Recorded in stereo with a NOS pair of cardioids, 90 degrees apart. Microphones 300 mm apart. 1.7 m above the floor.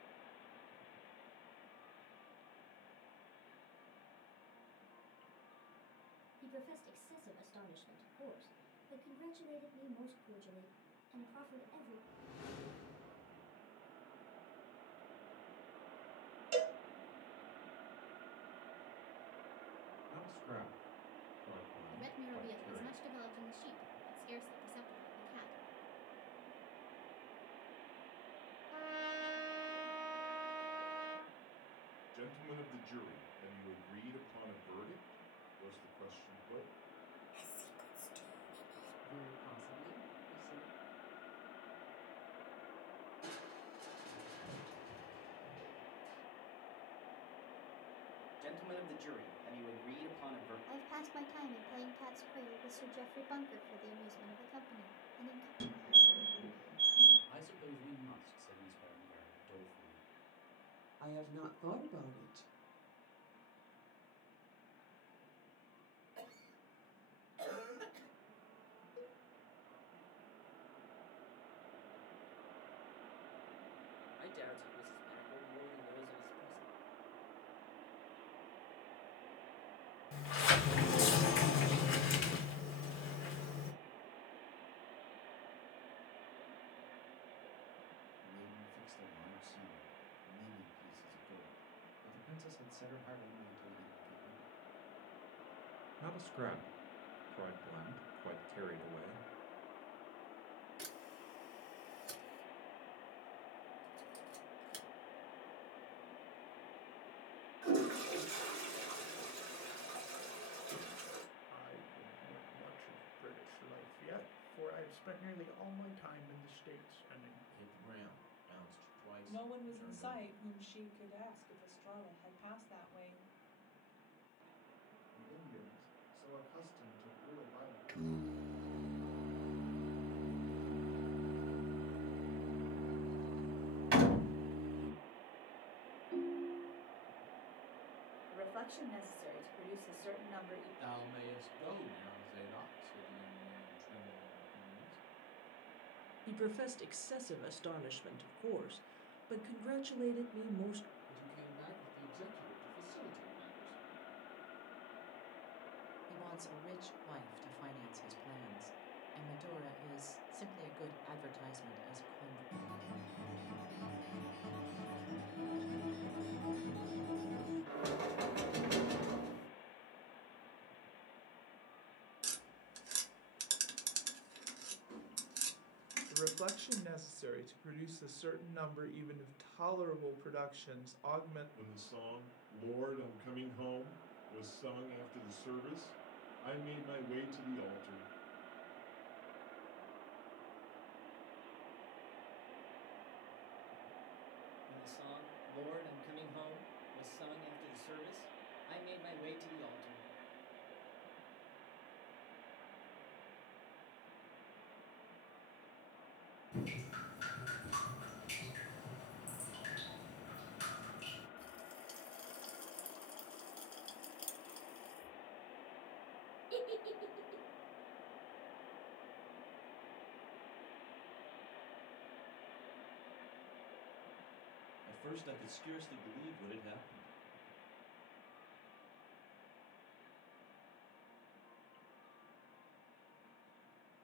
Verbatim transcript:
He professed excessive astonishment, of course, but congratulated me most cordially, and proffered every... Not scrap. The red mirror wheel is much developed in the sheep, but scarcely perceptible in the cat. Gentlemen of the jury, have you agreed upon a verdict? Was the question put? A sequence to Very possibly, you see. Gentlemen of the jury, have you agreed upon a verdict? I've passed my time in playing cat's cradle with Sir Geoffrey Bunker for the amusement of the company, and in company. I suppose we must, said Miss Berengar, dolefully. I have not thought about it. I doubt it, Missus Bennet, more than those of his present. Fixed a large seal, many pieces of gold, but the princess had set her heart on maintaining it. Not a scrap, cried Blount, quite carried away. I don't know much of British life yet, for I have spent nearly all my time in the States and in hit the ground. Bounced twice. No one was in sight whom she could ask if Estrada had passed that way. The Indians, so accustomed to brutal violence. The reflection necessary to produce a certain number each. Thou mayest go, young Zadok, said the young man, trembling with ease. He professed excessive astonishment, of course, but congratulated me most... But he came back with the executor to facilitate matters. He wants a rich wife to finance his plans, and Medora is simply a good advertisement as a convent. The reflection necessary to produce a certain number even of tolerable productions augment... When the song, Lord, I'm Coming Home, was sung after the service, I made my way to the altar. When the song, Lord, I'm Coming Home, was sung after the service, I made my way to the altar. At first I could scarcely believe what had happened.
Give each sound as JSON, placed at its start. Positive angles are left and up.
{"t": 6.4, "sound": "a woman speaking", "azimuth_deg": -60, "distance_m": 1.7}
{"t": 12.1, "sound": "a whoosh", "azimuth_deg": 60, "distance_m": 0.5}
{"t": 16.5, "sound": "a cowbell", "azimuth_deg": -65, "distance_m": 1.6}
{"t": 20.1, "sound": "a man speaking", "azimuth_deg": -45, "distance_m": 1.4}
{"t": 21.9, "sound": "a woman speaking", "azimuth_deg": -30, "distance_m": 0.8}
{"t": 28.7, "sound": "a trumpet", "azimuth_deg": -15, "distance_m": 0.8}
{"t": 32.1, "sound": "a man speaking", "azimuth_deg": -45, "distance_m": 0.7}
{"t": 37.3, "sound": "whispering", "azimuth_deg": 25, "distance_m": 0.6}
{"t": 39.0, "sound": "a woman speaking", "azimuth_deg": 30, "distance_m": 1.1}
{"t": 43.2, "sound": "crushing", "azimuth_deg": -30, "distance_m": 1.0}
{"t": 48.4, "sound": "a man speaking", "azimuth_deg": 0, "distance_m": 0.9}
{"t": 50.7, "sound": "a woman speaking", "azimuth_deg": -10, "distance_m": 0.5}
{"t": 55.6, "sound": "a fire alarm", "azimuth_deg": -45, "distance_m": 1.3}
{"t": 57.3, "sound": "a man speaking", "azimuth_deg": 25, "distance_m": 1.0}
{"t": 61.0, "sound": "a woman speaking", "azimuth_deg": -50, "distance_m": 0.7}
{"t": 66.2, "sound": "a cough", "azimuth_deg": -55, "distance_m": 1.1}
{"t": 69.0, "sound": "a cowbell", "azimuth_deg": 35, "distance_m": 0.6}
{"t": 74.2, "sound": "a man speaking", "azimuth_deg": 35, "distance_m": 0.7}
{"t": 80.1, "sound": "a sliding door", "azimuth_deg": 45, "distance_m": 0.6}
{"t": 88.2, "sound": "a man speaking", "azimuth_deg": -65, "distance_m": 1.0}
{"t": 96.0, "sound": "a man speaking", "azimuth_deg": -45, "distance_m": 0.6}
{"t": 100.8, "sound": "a camera shutter", "azimuth_deg": -50, "distance_m": 1.4}
{"t": 107.6, "sound": "a toilet flushing", "azimuth_deg": -65, "distance_m": 1.4}
{"t": 111.5, "sound": "a man speaking", "azimuth_deg": 50, "distance_m": 0.8}
{"t": 117.5, "sound": "a man speaking", "azimuth_deg": -60, "distance_m": 1.6}
{"t": 119.3, "sound": "a woman speaking", "azimuth_deg": 20, "distance_m": 1.0}
{"t": 125.1, "sound": "a man speaking", "azimuth_deg": -50, "distance_m": 1.4}
{"t": 127.9, "sound": "singing", "azimuth_deg": -30, "distance_m": 0.6}
{"t": 133.9, "sound": "a door slam", "azimuth_deg": -45, "distance_m": 1.5}
{"t": 136.1, "sound": "a ringtone", "azimuth_deg": -65, "distance_m": 1.8}
{"t": 138.3, "sound": "a woman speaking", "azimuth_deg": -5, "distance_m": 1.0}
{"t": 140.8, "sound": "a man speaking", "azimuth_deg": -60, "distance_m": 1.0}
{"t": 146.3, "sound": "a woman speaking", "azimuth_deg": -45, "distance_m": 0.5}
{"t": 151.1, "sound": "a man speaking", "azimuth_deg": -55, "distance_m": 1.7}
{"t": 156.1, "sound": "a woman speaking", "azimuth_deg": 0, "distance_m": 0.7}
{"t": 162.5, "sound": "a guitar", "azimuth_deg": -45, "distance_m": 1.0}
{"t": 167.7, "sound": "knocking", "azimuth_deg": -40, "distance_m": 1.0}
{"t": 172.2, "sound": "tapping", "azimuth_deg": -60, "distance_m": 0.8}
{"t": 176.1, "sound": "a woman speaking", "azimuth_deg": -40, "distance_m": 0.6}
{"t": 181.6, "sound": "a man speaking", "azimuth_deg": -50, "distance_m": 0.9}
{"t": 194.7, "sound": "a man speaking", "azimuth_deg": -35, "distance_m": 0.9}
{"t": 206.5, "sound": "dripping", "azimuth_deg": 20, "distance_m": 1.4}
{"t": 211.4, "sound": "a pop", "azimuth_deg": 5, "distance_m": 0.7}
{"t": 216.5, "sound": "a giggle", "azimuth_deg": -60, "distance_m": 1.7}
{"t": 224.9, "sound": "a man speaking", "azimuth_deg": -45, "distance_m": 0.9}